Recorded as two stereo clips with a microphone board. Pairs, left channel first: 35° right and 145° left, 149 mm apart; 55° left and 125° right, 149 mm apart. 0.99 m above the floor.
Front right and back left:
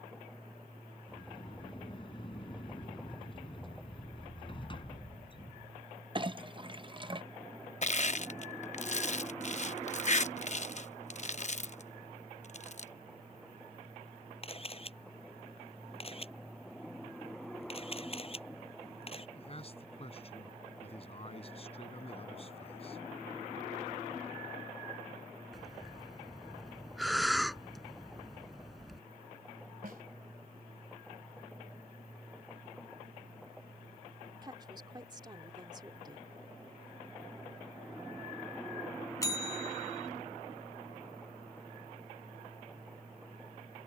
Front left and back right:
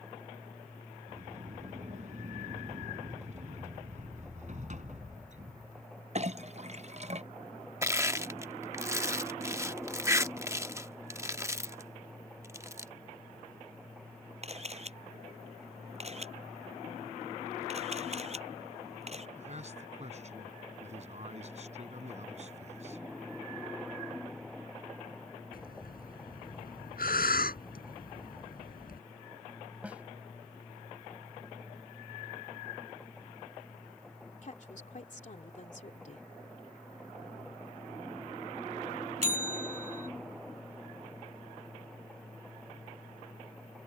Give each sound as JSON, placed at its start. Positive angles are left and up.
{"t": 1.1, "sound": "a sliding door", "azimuth_deg": -90}
{"t": 6.2, "sound": "a clink", "azimuth_deg": -160}
{"t": 7.8, "sound": "crushing", "azimuth_deg": -55}
{"t": 14.4, "sound": "a camera shutter", "azimuth_deg": -80}
{"t": 19.4, "sound": "a man speaking", "azimuth_deg": -85}
{"t": 25.5, "sound": "breathing", "azimuth_deg": 55}
{"t": 29.8, "sound": "a snare drum", "azimuth_deg": 155}
{"t": 34.4, "sound": "a woman speaking", "azimuth_deg": 85}
{"t": 39.2, "sound": "a bell", "azimuth_deg": -95}